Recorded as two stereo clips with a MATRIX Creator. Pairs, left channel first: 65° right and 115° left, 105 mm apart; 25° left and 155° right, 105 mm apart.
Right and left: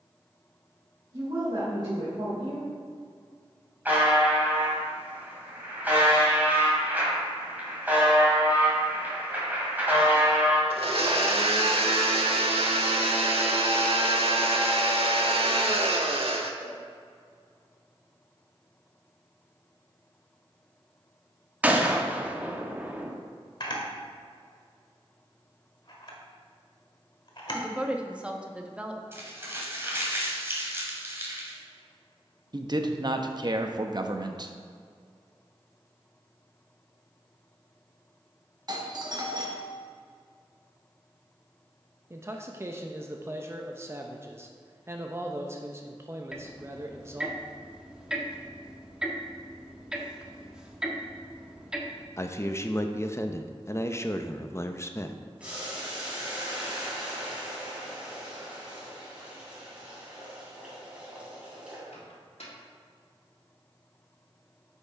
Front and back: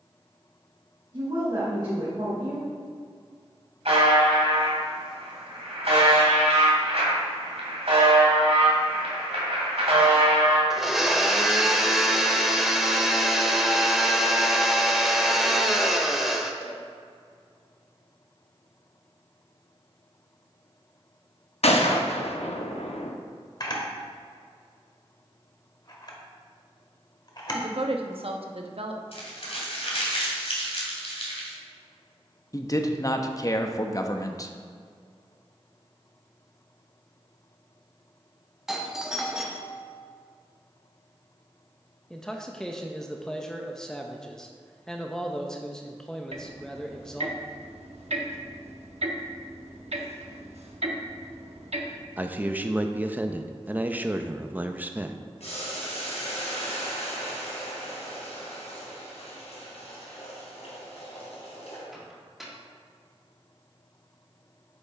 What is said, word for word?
You will let me do it, won't you? He devoted himself to the development. He did not care for government. Intoxication is the pleasure of savages, and of all those whose employments rather exalt. I fear she might be offended, and I assured her of my respect.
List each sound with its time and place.
1.1 s a woman speaking: 155° left, 3 m
3.9 s a buzzer: 175° right, 2.5 m
10.7 s a blender: 115° left, 0.9 m
16.6 s a cowbell: 55° left, 1.6 m
21.6 s a gunshot: 35° left, 0.8 m
23.6 s a camera shutter: 25° right, 1.4 m
27.5 s a woman speaking: 170° right, 0.9 m
29.1 s crumpling: 45° left, 2 m
32.5 s a man speaking: 75° left, 0.7 m
38.7 s a doorbell: 115° left, 1.0 m
42.1 s a man speaking: 100° left, 0.6 m
46.3 s ticking: 165° right, 0.9 m
52.2 s a man speaking: 100° right, 0.5 m
55.4 s boiling: 35° left, 3 m
61.9 s a microwave: 70° right, 1.8 m